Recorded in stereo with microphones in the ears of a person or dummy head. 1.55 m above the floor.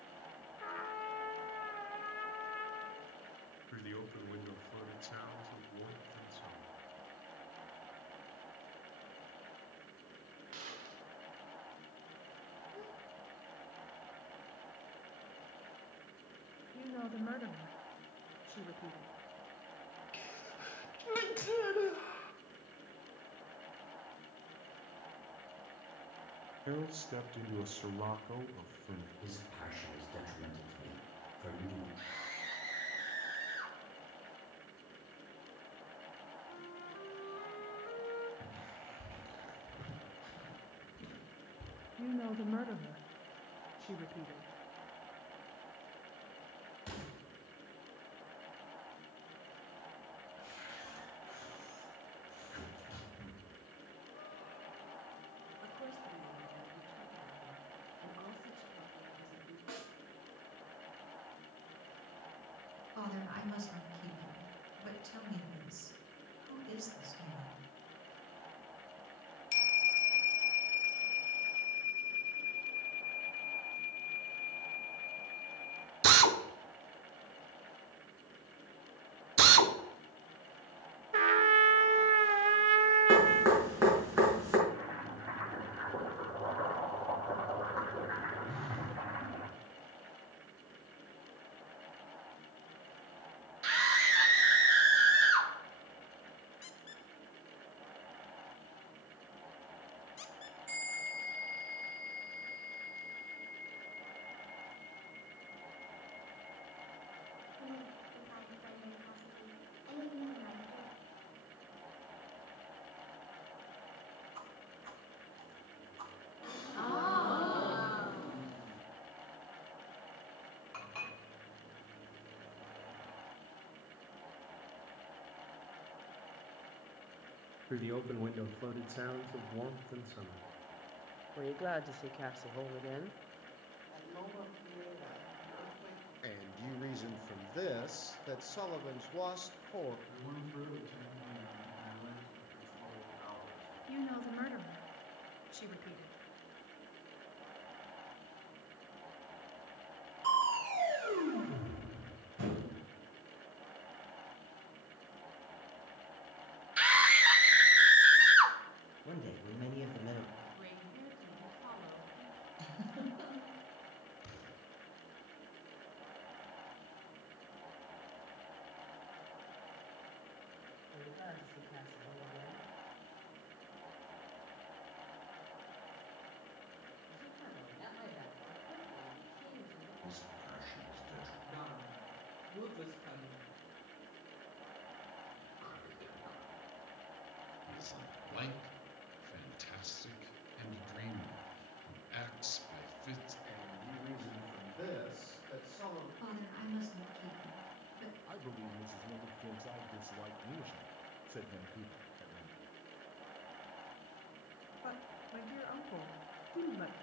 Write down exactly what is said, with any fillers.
Through the open window floated sounds of warmth and song. You know the murderer, she repeated. Harold stepped into a sirocco of flint. His passion is detrimental to me, for you do not... You know the murderer, she repeated. Of course, Billy and Mayor, we talk about him, and all such talking was an equal. Father, I must not keep you, but tell me this. Who is this man? Through the open window floated sounds of warmth and summer. Were you glad to see Castle home again? And you reasoned from this that Sullivan's lost core... I want to throw the ten p.m. and I went after twelve hours of... You know the murderer, she repeated. One day, when many of the men of... A gray-haired lady followed and talked. Were you glad to see Castle home again? Mister Fargo, at my back, and quickly we came to the... His passion is detrimental. Donna, ruthless cunning. He is unlike, fantastic, and dreamer, and acts by fits. And you reason from this that Sullivan... Father, I must not keep you, but... I believe Missus Wendell thinks I dislike Englishmen, said Vancouver at random. But, my dear uncle, do let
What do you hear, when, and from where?
0.6 s a trumpet: 10° left (ahead or behind), 1.5 m
3.7 s a man speaking: 80° left, 0.8 m
10.5 s a gunshot: 45° right (ahead or behind), 1.0 m
12.7 s a gasp: 25° right (ahead or behind), 6 m
16.7 s a woman speaking: 10° left (ahead or behind), 0.8 m
20.1 s a sneeze: 10° left (ahead or behind), 1.0 m
26.7 s a man speaking: 25° right (ahead or behind), 0.8 m
29.2 s a man speaking: 5° right (ahead or behind), 6 m
32.0 s a scream: 50° right (ahead or behind), 4.5 m
36.5 s a flute: 60° left (ahead or behind), 1.0 m
38.4 s footsteps: 50° right (ahead or behind), 2.5 m; by 41.7 s 50° left (ahead or behind), 2.5 m
42.0 s a woman speaking: centre (ahead or behind), 0.6 m
46.9 s an explosion: centre (ahead or behind), 6 m
50.4 s a cupboard door: 15° left (ahead or behind), 4.5 m
54.1 s a squeak: 50° left (ahead or behind), 1.4 m
55.6 s a woman speaking: 55° right (ahead or behind), 2 m
59.7 s a snare drum: 65° right (ahead or behind), 1.9 m
63.0 s a woman speaking: 75° right (ahead or behind), 2.5 m
69.5 s a bell: 45° left (ahead or behind), 0.7 m
76.0 s a drill: 75° right (ahead or behind), 0.8 m
81.1 s a trumpet: 35° right (ahead or behind), 0.5 m
83.1 s dripping: 15° right (ahead or behind), 5.5 m
84.7 s boiling: 15° right (ahead or behind), 4 m
88.5 s a phone buzzing: centre (ahead or behind), 1.1 m
93.6 s a scream: 75° right (ahead or behind), 3.5 m
96.6 s a squeak: 35° left (ahead or behind), 0.5 m
100.7 s a bell: 45° right (ahead or behind), 2.0 m
107.6 s a woman speaking: 80° right, 3.5 m
114.3 s a whoosh: 30° right (ahead or behind), 1.2 m
116.4 s a gasp: 25° left (ahead or behind), 1.4 m
120.7 s dishes clattering: centre (ahead or behind), 4 m
127.7 s a man speaking: 10° right (ahead or behind), 1.0 m
131.4 s a woman speaking: centre (ahead or behind), 0.5 m
133.9 s a woman speaking: centre (ahead or behind), 4 m
136.2 s a man speaking: 20° left (ahead or behind), 0.9 m
140.1 s a man speaking: 60° right (ahead or behind), 6 m
143.9 s a woman speaking: 55° left (ahead or behind), 0.7 m
150.2 s crushing: 60° right (ahead or behind), 1.2 m
156.8 s a scream: 5° right (ahead or behind), 1.1 m
159.1 s a man speaking: 40° left (ahead or behind), 0.9 m
160.4 s a woman speaking: 65° right (ahead or behind), 1.1 m
162.6 s a giggle: 25° right (ahead or behind), 2 m
164.2 s an explosion: 70° left (ahead or behind), 3 m
170.9 s a woman speaking: 50° right (ahead or behind), 6 m
177.1 s a man speaking: 5° left (ahead or behind), 3 m
180.0 s a man speaking: 60° right (ahead or behind), 3 m
181.4 s a woman speaking: 25° right (ahead or behind), 2.5 m
185.3 s whispering: 65° right (ahead or behind), 1.7 m
187.7 s a man speaking: 60° left (ahead or behind), 1.3 m
193.4 s a man speaking: 5° left (ahead or behind), 3.5 m
196.2 s a woman speaking: 60° right (ahead or behind), 3 m
198.3 s a man speaking: 5° right (ahead or behind), 0.7 m
204.8 s a woman speaking: 40° left (ahead or behind), 0.8 m